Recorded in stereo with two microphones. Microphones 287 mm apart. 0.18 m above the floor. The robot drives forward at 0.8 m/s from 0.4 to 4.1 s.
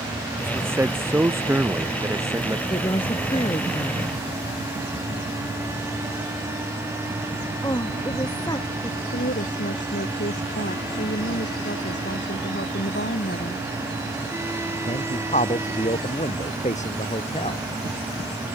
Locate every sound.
0.4 s a man speaking: 10° right (ahead or behind)
2.7 s a woman speaking: 15° left (ahead or behind); by 4.2 s 25° left (ahead or behind)
7.6 s a woman speaking: 15° left (ahead or behind)
9.1 s a woman speaking: 40° left (ahead or behind)
14.9 s a man speaking: 25° left (ahead or behind)